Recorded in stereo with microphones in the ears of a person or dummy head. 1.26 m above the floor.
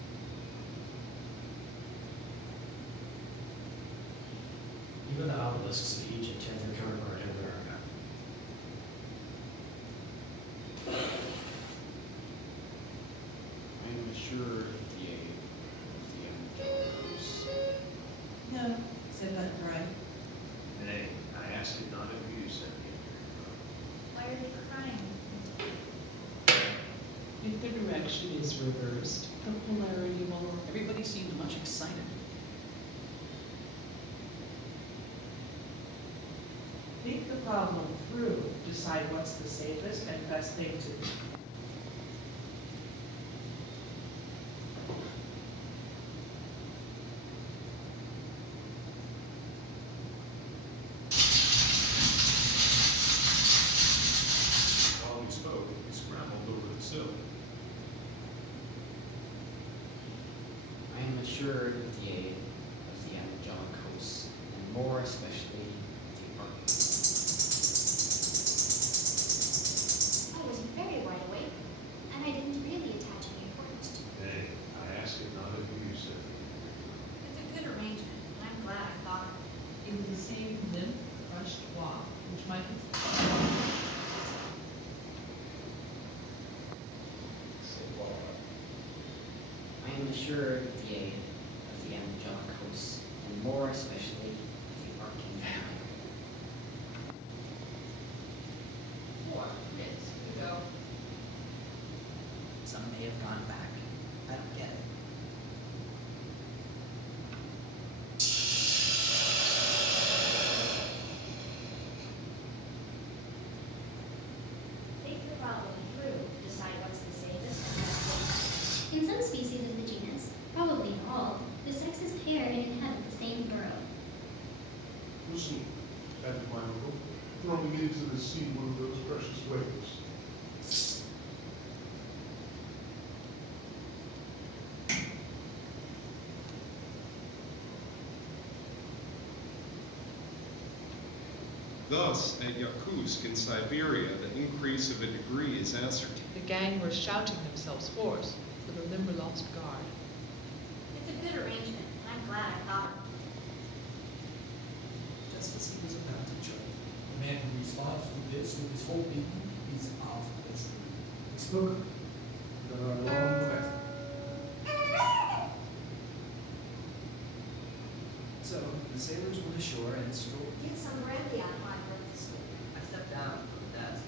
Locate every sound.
5.1 s a man speaking: 25° left (ahead or behind), 1.5 m
10.8 s a cough: 30° left (ahead or behind), 0.7 m
13.8 s a man speaking: 30° left (ahead or behind), 0.5 m
16.6 s a doorbell: 25° right (ahead or behind), 1.6 m
18.4 s a woman speaking: 45° left (ahead or behind), 1.3 m
20.8 s a man speaking: 10° left (ahead or behind), 1.3 m
24.1 s a woman speaking: 70° left (ahead or behind), 1.0 m
25.6 s a door slam: 50° right (ahead or behind), 0.6 m
27.4 s a woman speaking: 10° left (ahead or behind), 1.2 m
30.7 s a man speaking: centre (ahead or behind), 0.8 m
37.0 s a woman speaking: centre (ahead or behind), 1.6 m
41.0 s a snare drum: 70° left (ahead or behind), 1.6 m
44.8 s a squeak: 5° left (ahead or behind), 1.3 m
51.1 s crumpling: 15° right (ahead or behind), 1.9 m
55.0 s a man speaking: 45° right (ahead or behind), 1.1 m
60.9 s a man speaking: 25° left (ahead or behind), 0.9 m
66.7 s ticking: 15° right (ahead or behind), 1.9 m
70.3 s a woman speaking: 55° right (ahead or behind), 0.7 m
74.1 s a man speaking: 25° right (ahead or behind), 0.6 m
77.2 s a woman speaking: centre (ahead or behind), 1.3 m
79.8 s a woman speaking: 40° left (ahead or behind), 1.5 m
82.9 s a splash: 50° left (ahead or behind), 1.5 m
87.6 s a man speaking: 15° right (ahead or behind), 1.7 m
89.8 s a man speaking: 5° left (ahead or behind), 1.4 m
95.4 s whispering: 45° left (ahead or behind), 0.7 m
99.2 s a woman speaking: 65° left (ahead or behind), 0.9 m
102.7 s a man speaking: 15° right (ahead or behind), 0.7 m
108.2 s a hiss: 10° right (ahead or behind), 1.4 m
115.0 s a woman speaking: 30° right (ahead or behind), 1.8 m
117.3 s a sliding door: 65° left (ahead or behind), 1.7 m
118.9 s a woman speaking: 45° left (ahead or behind), 1.0 m
125.3 s a man speaking: 35° right (ahead or behind), 0.9 m
130.6 s a dropped coin: 45° right (ahead or behind), 1.0 m
134.9 s tapping: 25° right (ahead or behind), 1.9 m
141.8 s a man speaking: 55° left (ahead or behind), 0.7 m
146.3 s a woman speaking: centre (ahead or behind), 0.6 m
150.9 s a woman speaking: 10° right (ahead or behind), 2.0 m
155.3 s a man speaking: 65° left (ahead or behind), 0.8 m
157.1 s a man speaking: 30° left (ahead or behind), 1.6 m
161.3 s a man speaking: 55° right (ahead or behind), 1.4 m
163.1 s a guitar: 25° left (ahead or behind), 1.3 m
164.7 s a baby crying: 20° right (ahead or behind), 1.3 m
168.4 s a man speaking: centre (ahead or behind), 1.1 m
170.5 s a woman speaking: 5° left (ahead or behind), 1.7 m
172.7 s a man speaking: 30° left (ahead or behind), 1.4 m